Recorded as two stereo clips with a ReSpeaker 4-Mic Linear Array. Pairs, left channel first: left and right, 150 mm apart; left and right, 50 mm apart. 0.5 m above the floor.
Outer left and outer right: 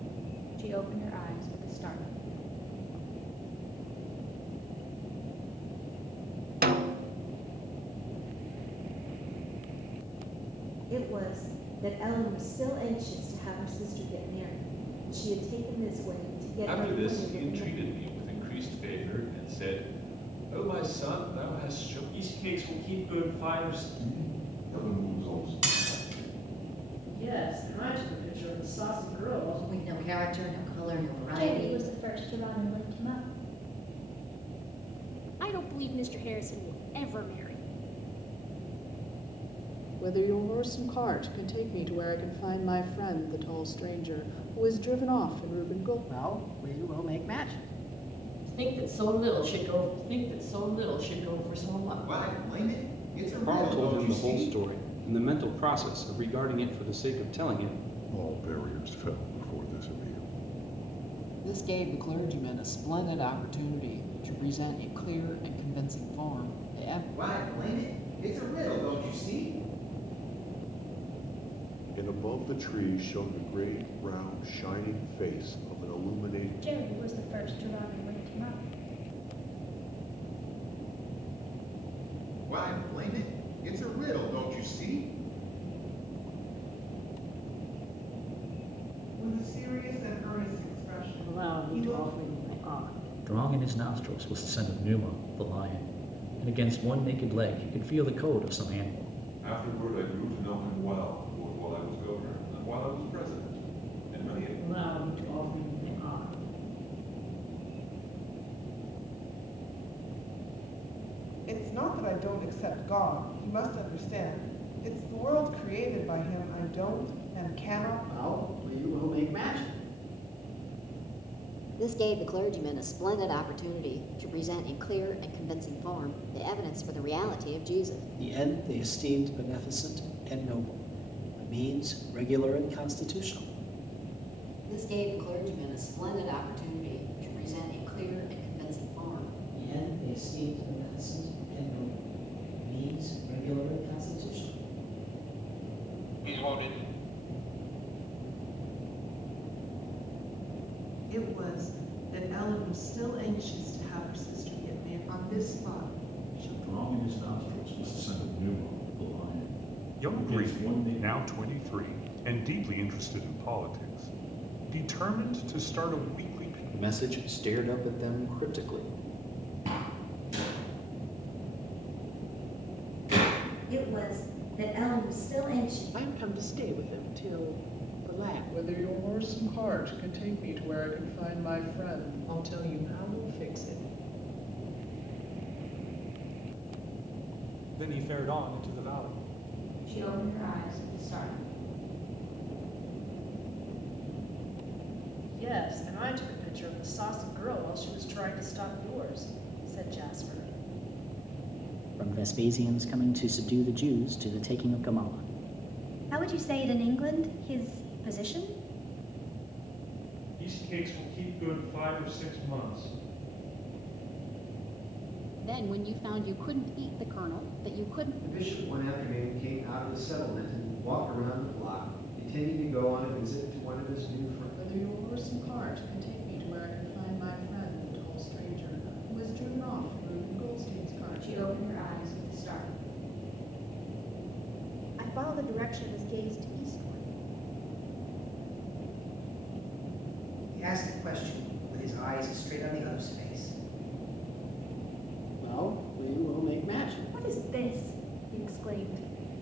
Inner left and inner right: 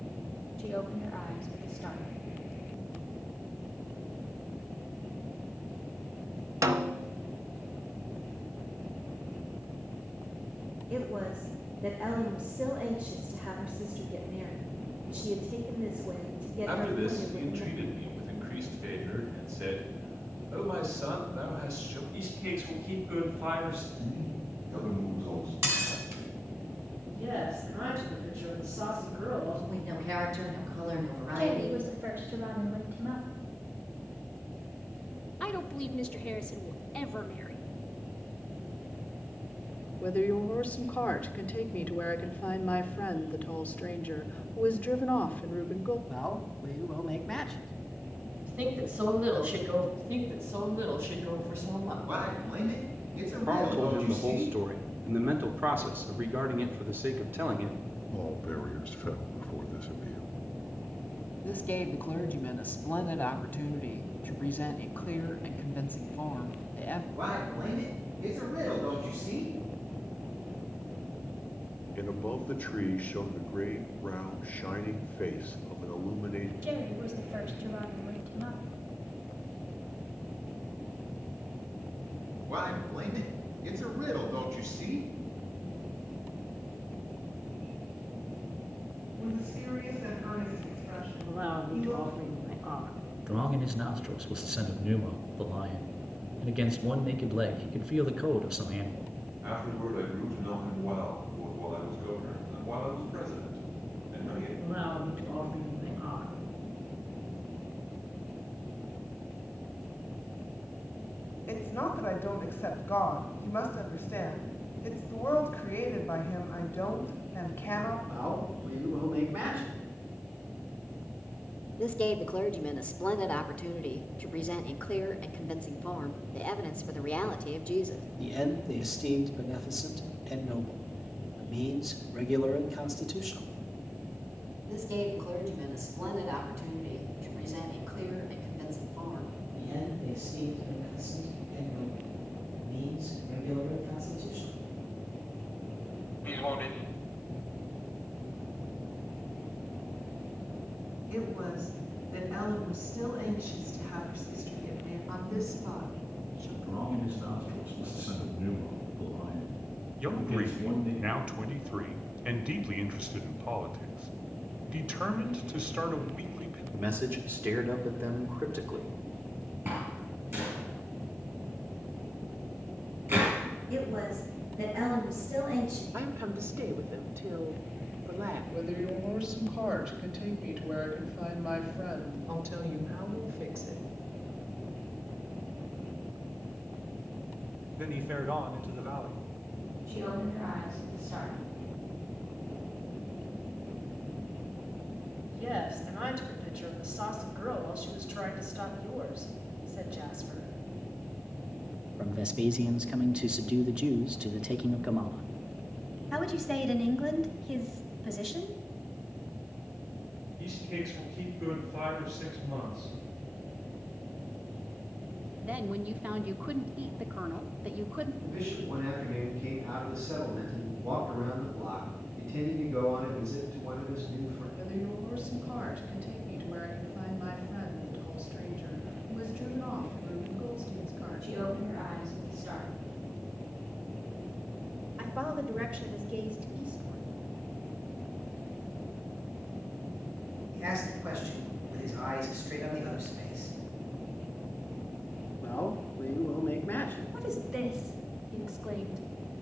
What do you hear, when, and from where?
0.6 s a woman speaking: 5° right (ahead or behind), 1.6 m
6.6 s a snare drum: 80° right, 0.7 m
10.9 s a woman speaking: 25° right (ahead or behind), 1.7 m
16.7 s a man speaking: 60° right (ahead or behind), 3.5 m
22.1 s a man speaking: 55° right (ahead or behind), 5 m
24.0 s a man speaking: 65° right (ahead or behind), 2.5 m
25.6 s dishes clattering: 55° right (ahead or behind), 2.5 m
27.1 s a woman speaking: 75° right (ahead or behind), 5 m
29.7 s a woman speaking: 75° right (ahead or behind), 5 m
31.4 s a woman speaking: 45° right (ahead or behind), 2.0 m
35.4 s a woman speaking: 15° left (ahead or behind), 0.8 m
40.0 s a woman speaking: 25° left (ahead or behind), 0.9 m
46.1 s a man speaking: 10° left (ahead or behind), 1.0 m
48.5 s a woman speaking: 40° right (ahead or behind), 3 m
50.0 s a woman speaking: 50° right (ahead or behind), 3 m
52.0 s a man speaking: 50° right (ahead or behind), 5.5 m
53.5 s a man speaking: 40° right (ahead or behind), 1.2 m
58.1 s a man speaking: 20° left (ahead or behind), 0.6 m
61.4 s a woman speaking: 35° left (ahead or behind), 0.8 m
67.2 s a man speaking: 75° right (ahead or behind), 4 m
72.0 s a man speaking: 30° left (ahead or behind), 1.0 m
76.6 s a woman speaking: 50° right (ahead or behind), 3 m
82.5 s a man speaking: 75° right (ahead or behind), 3.5 m
89.2 s a woman speaking: 60° right (ahead or behind), 6.5 m
91.2 s a woman speaking: 30° right (ahead or behind), 0.9 m
93.3 s a man speaking: 20° right (ahead or behind), 1.4 m
99.4 s a man speaking: 80° right, 6 m
104.6 s a woman speaking: 45° right (ahead or behind), 6.5 m
111.5 s a woman speaking: 45° left (ahead or behind), 1.5 m
118.1 s a man speaking: 40° right (ahead or behind), 4.5 m
121.8 s a woman speaking: 25° left (ahead or behind), 0.8 m
128.2 s a man speaking: centre (ahead or behind), 1.6 m
134.7 s a woman speaking: 60° right (ahead or behind), 4 m
139.5 s a man speaking: 70° right (ahead or behind), 5 m
146.2 s a man speaking: 30° left (ahead or behind), 1.1 m
151.1 s a woman speaking: 45° right (ahead or behind), 4 m
155.1 s a woman speaking: 65° right (ahead or behind), 3.5 m
156.6 s a man speaking: 35° right (ahead or behind), 5.5 m
160.0 s a man speaking: 25° right (ahead or behind), 1.2 m
166.7 s a man speaking: 40° right (ahead or behind), 1.5 m
169.7 s a door slam: 50° right (ahead or behind), 6 m
173.7 s a woman speaking: 65° right (ahead or behind), 7 m
175.9 s a woman speaking: 55° right (ahead or behind), 1.2 m
178.5 s a woman speaking: 15° right (ahead or behind), 2.5 m
182.3 s a woman speaking: 55° right (ahead or behind), 2.5 m
187.8 s a man speaking: 35° right (ahead or behind), 1.4 m
189.9 s a woman speaking: 70° right (ahead or behind), 4.5 m
195.3 s a woman speaking: 25° right (ahead or behind), 3 m
202.0 s a man speaking: 15° right (ahead or behind), 0.8 m
206.1 s a woman speaking: 5° right (ahead or behind), 1.3 m
210.4 s a man speaking: 75° right (ahead or behind), 7 m
215.4 s a woman speaking: 30° right (ahead or behind), 0.7 m
218.2 s a man speaking: 75° right (ahead or behind), 4 m
224.5 s a woman speaking: 30° right (ahead or behind), 4 m
231.2 s a woman speaking: 80° right, 6 m
235.0 s a woman speaking: 25° right (ahead or behind), 1.9 m
240.5 s a man speaking: 60° right (ahead or behind), 6 m
245.4 s a man speaking: 40° left (ahead or behind), 1.5 m
247.1 s a woman speaking: 15° right (ahead or behind), 2.0 m